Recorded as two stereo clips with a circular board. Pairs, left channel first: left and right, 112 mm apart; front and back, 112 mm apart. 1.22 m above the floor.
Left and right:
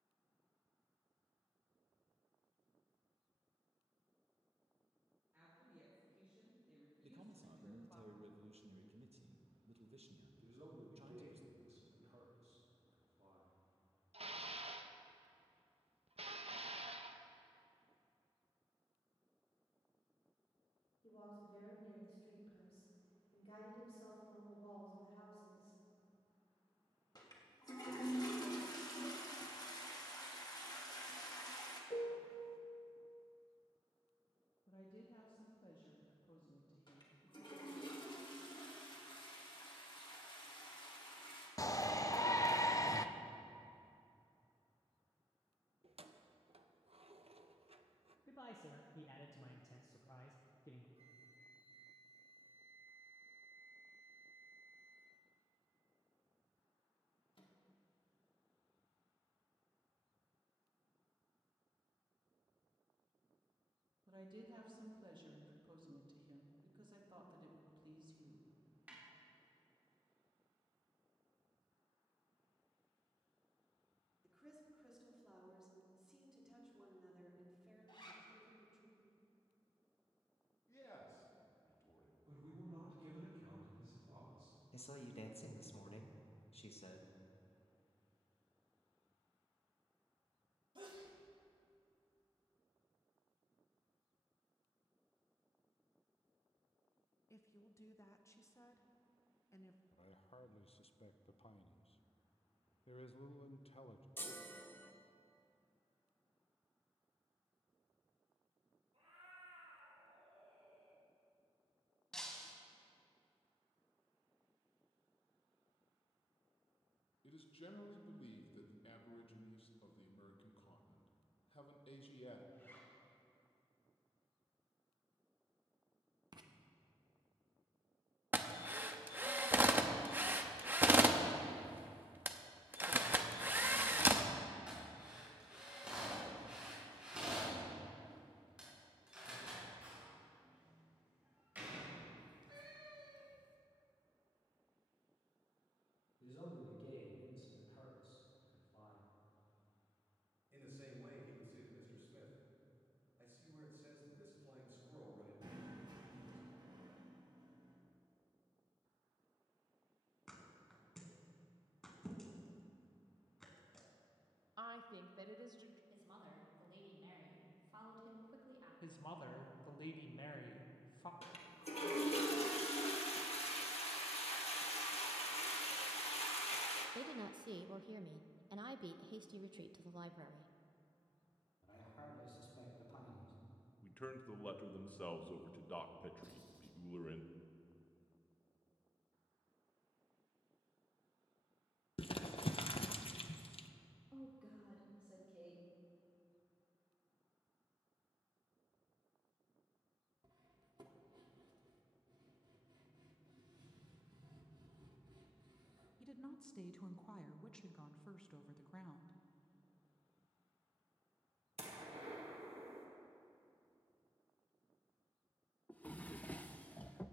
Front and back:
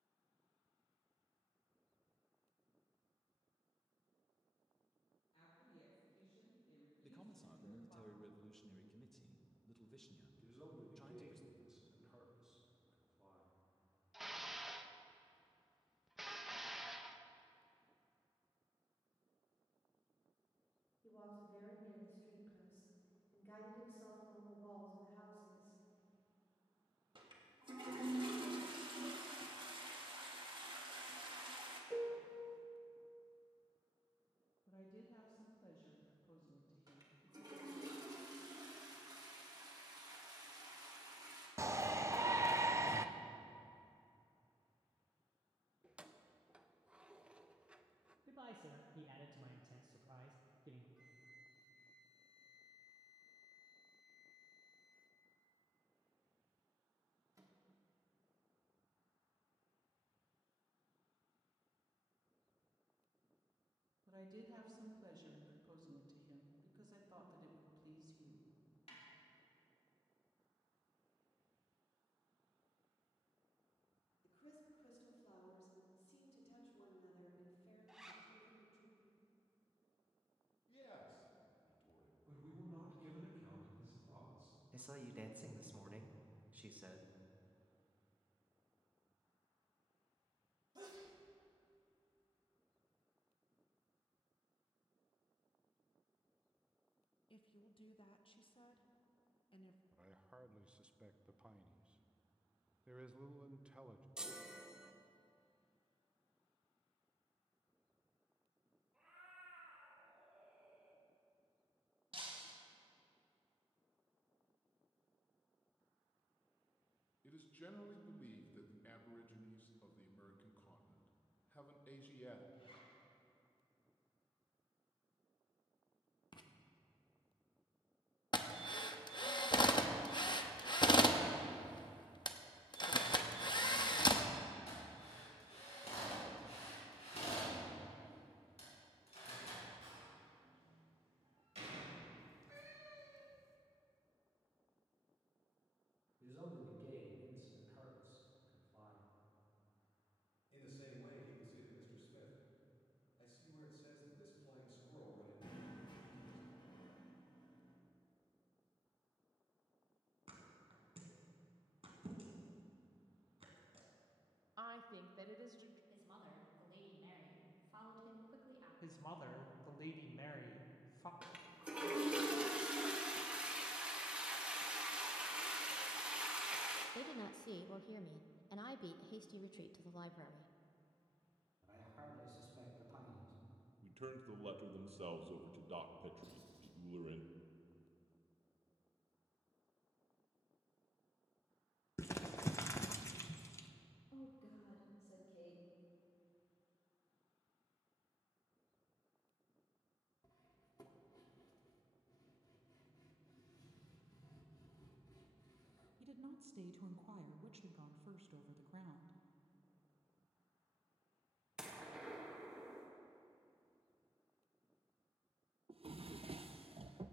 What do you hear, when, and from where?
5.3 s a woman speaking: 20° right, 4 m; by 8.0 s 25° left, 1.4 m
7.0 s a man speaking: 85° right, 1.2 m
10.4 s a man speaking: 95° right, 2 m
14.1 s dishes clattering: 90° right, 0.6 m
21.0 s a woman speaking: 70° left, 3 m
27.1 s a toilet flushing: 140° left, 1.7 m
31.9 s a piano: 100° left, 1.6 m
34.7 s a woman speaking: 50° left, 1.4 m
36.9 s a toilet flushing: 130° left, 2.0 m
41.6 s a shout: 130° left, 0.6 m
45.8 s keys jangling: 100° right, 0.6 m
48.3 s a man speaking: 145° left, 0.9 m
51.0 s a flute: 95° right, 1.4 m
57.4 s a microwave: 120° left, 1.7 m
64.1 s a woman speaking: 130° right, 2 m
68.9 s a snare drum: 15° right, 3.5 m
74.2 s a woman speaking: 5° right, 3.5 m
77.9 s a zipper: 95° left, 1.5 m
80.7 s a man speaking: 30° left, 2.5 m
82.2 s a man speaking: 120° right, 4 m
84.7 s a man speaking: 105° left, 1.3 m
90.8 s a sneeze: 130° right, 1.9 m
97.3 s a woman speaking: 30° left, 0.9 m
99.9 s a man speaking: 100° left, 0.7 m
104.2 s a chime: 110° left, 0.8 m
108.9 s a cat meowing: 100° right, 4 m
112.1 s breaking glass: 175° left, 1.8 m
117.2 s a man speaking: 75° left, 1.3 m
122.5 s a zipper: 25° left, 2 m
126.3 s writing: 45° right, 0.9 m
128.3 s a drill: 25° right, 0.8 m
134.7 s a drill: 10° right, 5.5 m
139.8 s a door slam: 160° right, 5 m
142.2 s a cat meowing: 120° right, 2 m
146.2 s a man speaking: 115° left, 6 m
150.5 s a man speaking: 20° right, 5 m
155.4 s knocking: 45° right, 1.3 m
160.3 s a thud: 175° left, 2.5 m
164.6 s a woman speaking: 135° right, 0.8 m
165.9 s a woman speaking: 135° right, 2.5 m
168.8 s a woman speaking: 50° left, 1.2 m
171.2 s a toilet flushing: 100° left, 1.4 m
176.9 s a woman speaking: 45° right, 0.6 m
181.6 s a man speaking: 125° left, 3 m
183.8 s a man speaking: 165° left, 0.8 m
186.2 s writing: 160° right, 1.6 m
192.0 s crumpling: 65° left, 0.6 m
194.1 s a woman speaking: 15° right, 1.9 m
200.2 s cutlery clinking: 50° right, 1.3 m
206.0 s a woman speaking: 175° left, 0.7 m
211.6 s a gunshot: 100° right, 2 m
215.7 s a drawer: 165° left, 0.6 m